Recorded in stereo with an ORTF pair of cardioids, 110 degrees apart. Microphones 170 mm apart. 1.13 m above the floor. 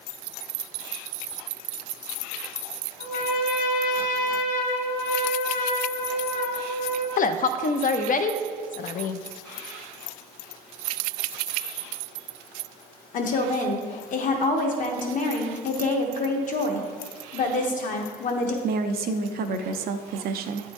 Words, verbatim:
Hello, Hopkins, are you ready? Said Irene. Until then, it had always been to Mary a day of great joy. But this time, one that did Mary soon recovered her self-possession.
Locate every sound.
3.0 s a trumpet: 60° left, 1.1 m
7.2 s a woman speaking: 55° left, 0.5 m
13.1 s a woman speaking: 55° left, 1.0 m
18.6 s a woman speaking: 65° right, 0.5 m